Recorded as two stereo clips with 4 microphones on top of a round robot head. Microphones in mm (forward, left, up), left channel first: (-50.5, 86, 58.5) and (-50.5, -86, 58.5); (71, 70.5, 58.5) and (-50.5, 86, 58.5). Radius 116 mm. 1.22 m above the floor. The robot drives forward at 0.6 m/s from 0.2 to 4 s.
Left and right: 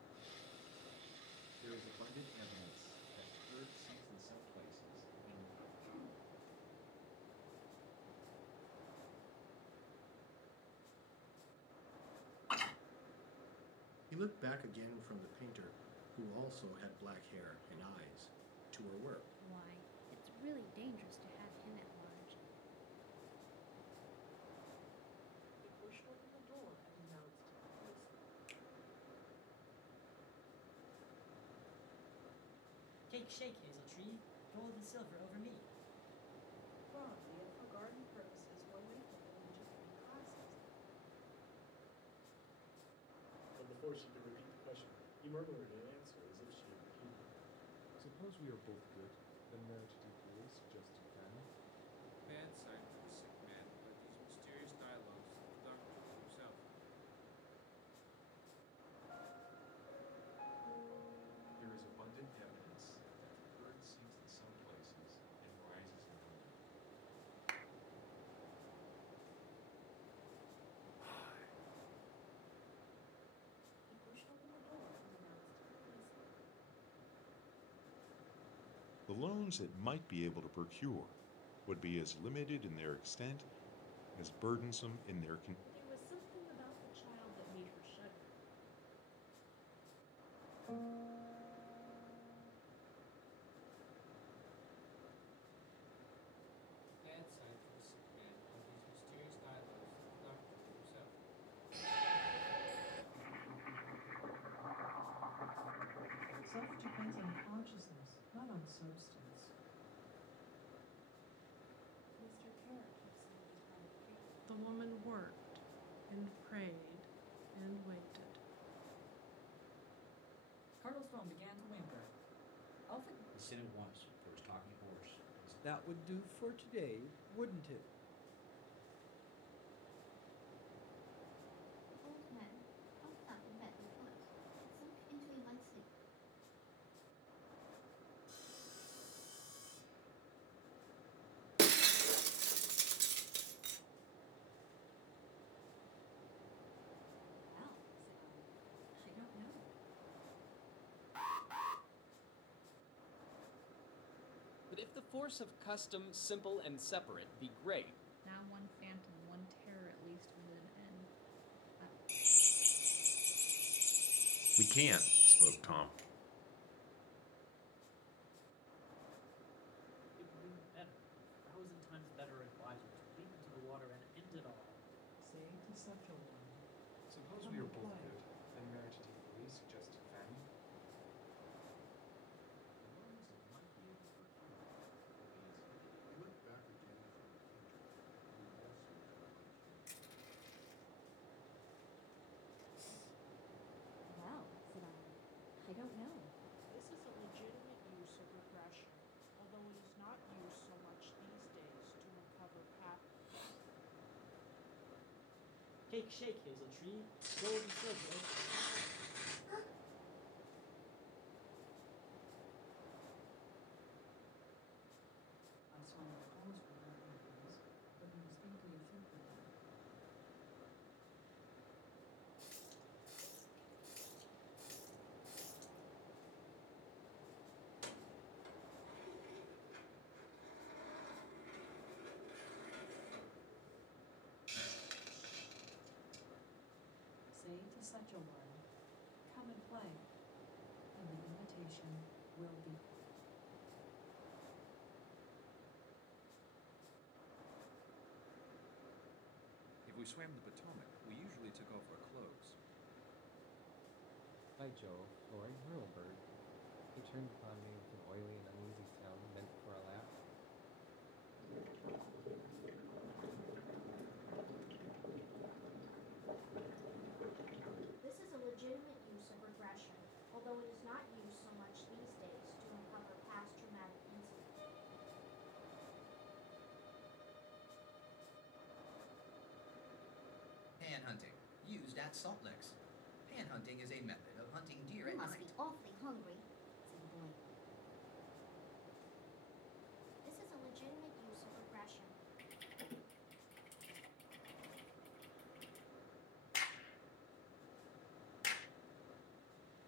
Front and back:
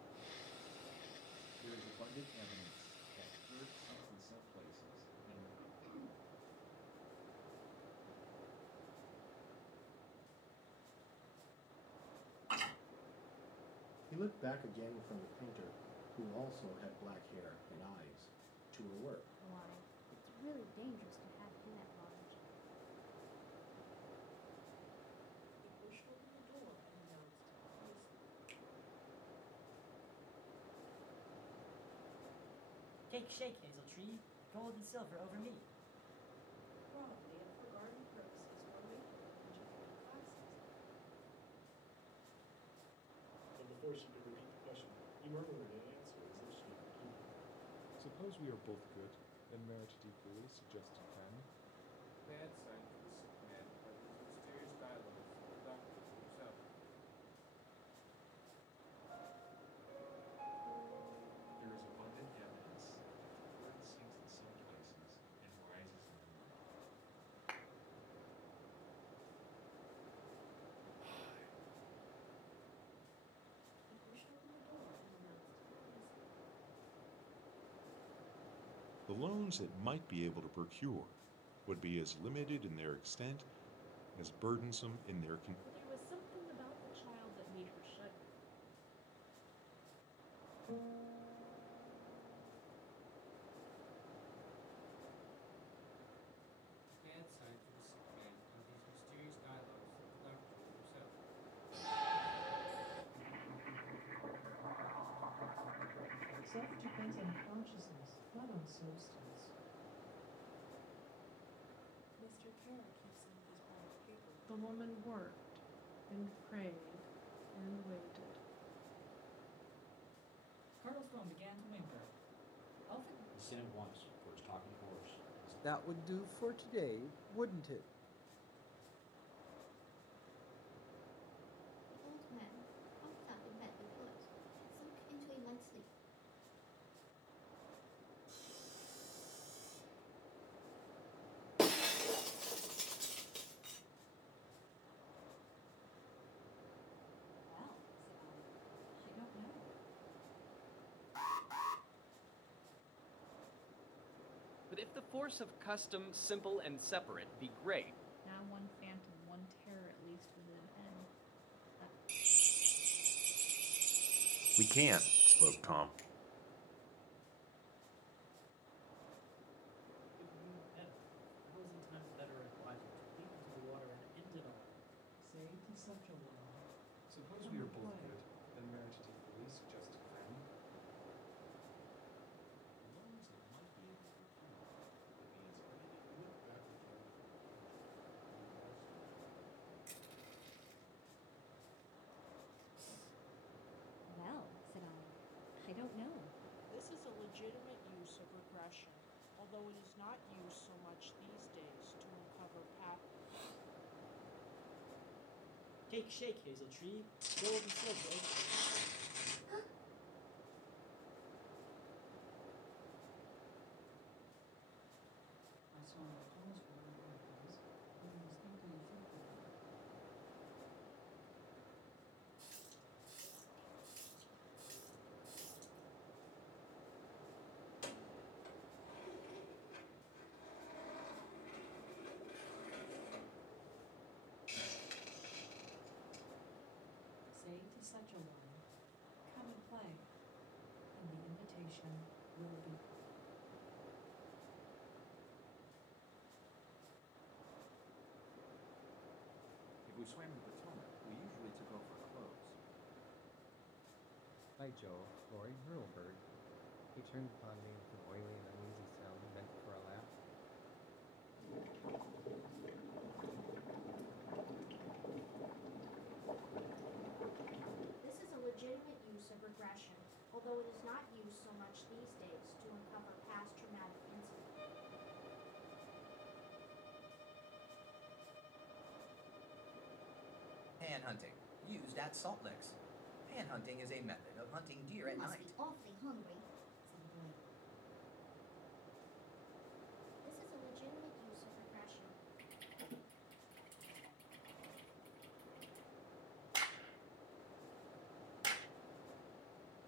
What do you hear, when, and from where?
1.6 s a man speaking: 50° right, 1.1 m; by 5.5 s 135° right, 1.1 m
5.6 s throat clearing: 145° left, 3 m
12.5 s chewing: 175° left, 1.7 m
14.1 s a man speaking: 75° right, 0.8 m
19.4 s a woman speaking: 70° right, 0.5 m
25.6 s a woman speaking: 175° left, 4 m
28.5 s a finger snap: straight behind, 1.5 m
33.1 s a man speaking: 100° left, 1.7 m
36.9 s a woman speaking: 160° left, 5 m
43.6 s a man speaking: 155° left, 4 m
48.0 s a man speaking: 30° left, 0.6 m
52.1 s a man speaking: 80° right, 1.1 m
59.1 s a piano: 155° left, 4.5 m
61.6 s a man speaking: 155° left, 5 m
67.5 s a clap: 110° right, 0.7 m
71.0 s whispering: 165° left, 0.7 m
73.9 s a woman speaking: 165° left, 4.5 m
79.1 s a man speaking: 140° left, 0.6 m
85.7 s a woman speaking: 135° left, 1.2 m
90.7 s a guitar: 175° right, 3 m
96.9 s a man speaking: 150° left, 4.5 m
101.7 s a shout: 125° right, 1.3 m
103.1 s boiling: 165° left, 4.5 m
106.5 s a woman speaking: 170° left, 3 m
112.2 s a woman speaking: 5° right, 2 m
114.5 s a woman speaking: 95° right, 0.7 m
120.8 s a man speaking: 160° left, 3 m
123.3 s a man speaking: 55° right, 1.6 m
125.6 s a man speaking: 50° left, 0.6 m
131.9 s a woman speaking: 5° left, 2.5 m
138.3 s sawing: 155° left, 5.5 m
141.6 s breaking glass: 100° right, 0.5 m
147.4 s a woman speaking: 65° right, 1.9 m
151.2 s an alarm: 15° right, 1.0 m
154.7 s a man speaking: 105° left, 0.5 m
158.2 s a woman speaking: 45° right, 0.7 m
162.1 s a drill: 165° left, 0.7 m
164.6 s a man speaking: 105° left, 0.7 m
166.0 s a finger snap: 35° right, 1.2 m
170.2 s a man speaking: 175° left, 2.5 m
175.2 s a woman speaking: 165° right, 1.4 m
177.1 s a man speaking: 175° left, 5.5 m
182.8 s a man speaking: 20° left, 2.5 m
186.1 s a man speaking: 160° left, 4 m
189.9 s crushing: 155° left, 4 m
192.8 s breathing: 165° left, 5 m
194.1 s a woman speaking: 15° left, 0.5 m
196.7 s a woman speaking: 30° left, 0.8 m
203.1 s a hiss: 150° left, 3.5 m
205.9 s a man speaking: 5° left, 1.6 m
207.2 s tearing paper: 5° left, 1.6 m
209.5 s a gasp: 165° left, 4 m
215.7 s a woman speaking: 170° left, 4.5 m
222.4 s a running tap: 175° left, 4 m
227.7 s keys jangling: 40° right, 2.5 m
234.5 s a hiss: 55° right, 1.4 m
237.3 s a woman speaking: 160° left, 4 m
249.9 s a man speaking: 115° right, 0.8 m
254.6 s a man speaking: 50° right, 0.5 m
261.4 s boiling: 40° right, 2.5 m
268.0 s a woman speaking: 15° right, 1.4 m
274.5 s a violin: 25° left, 1.4 m
280.8 s a man speaking: 100° left, 1.6 m
285.0 s a woman speaking: 170° left, 2.5 m
290.2 s a woman speaking: straight behind, 5 m
292.4 s typing on a keyboard: straight behind, 5.5 m
296.5 s a crack: 125° left, 1.5 m